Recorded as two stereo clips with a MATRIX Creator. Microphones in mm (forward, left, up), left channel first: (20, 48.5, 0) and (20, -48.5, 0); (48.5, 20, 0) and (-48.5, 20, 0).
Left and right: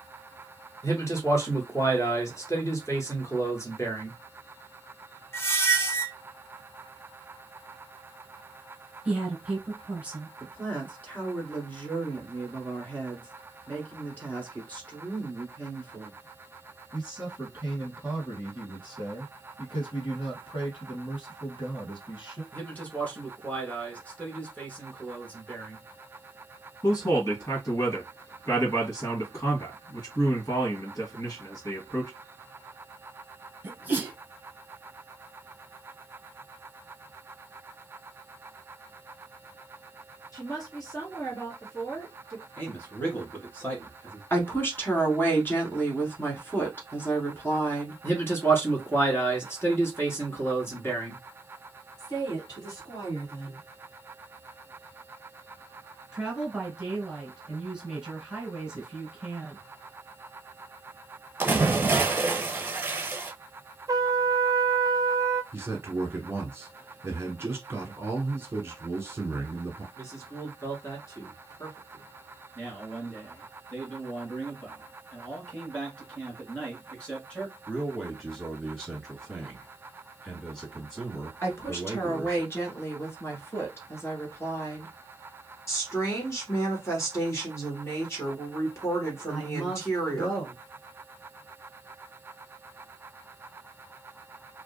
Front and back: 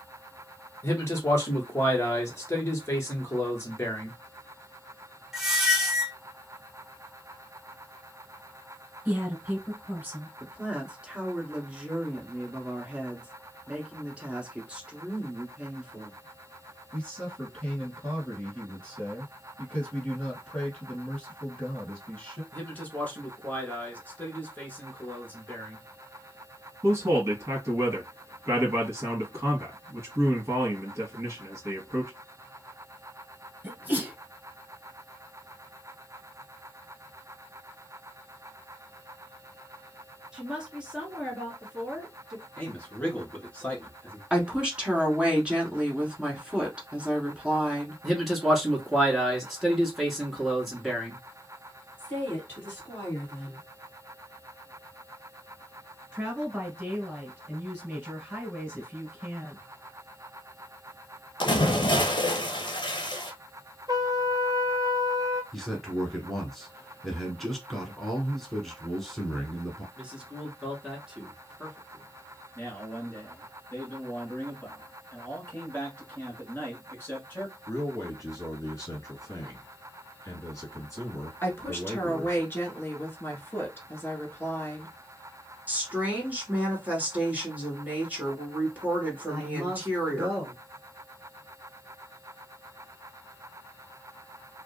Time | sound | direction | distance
0.8 | a man speaking | 50° left | 1.4 m
5.3 | a squeak | 95° left | 0.8 m
9.1 | a woman speaking | 145° right | 1.3 m
10.4 | a woman speaking | 120° left | 1.1 m
16.9 | a man speaking | 70° left | 2.5 m
22.5 | a man speaking | 45° left | 1.1 m
26.8 | a man speaking | 130° left | 2 m
33.6 | a sneeze | 135° right | 1.3 m
40.3 | a woman speaking | 100° left | 1.7 m
42.6 | a man speaking | 55° left | 1.4 m
44.3 | a woman speaking | 115° left | 1.1 m
48.0 | a man speaking | 90° left | 1.2 m
52.0 | a woman speaking | 65° left | 2 m
56.1 | a woman speaking | 155° right | 1.5 m
61.4 | a splash | 25° right | 0.6 m
63.9 | a trumpet | 135° right | 0.7 m
65.5 | a man speaking | 85° right | 1.2 m
70.0 | a man speaking | 105° left | 1.4 m
72.5 | a man speaking | 30° left | 1.7 m
77.7 | a man speaking | 5° left | 2 m
81.4 | a woman speaking | 50° left | 1.2 m
85.7 | a woman speaking | 120° left | 1.5 m
89.3 | a man speaking | 170° left | 1.8 m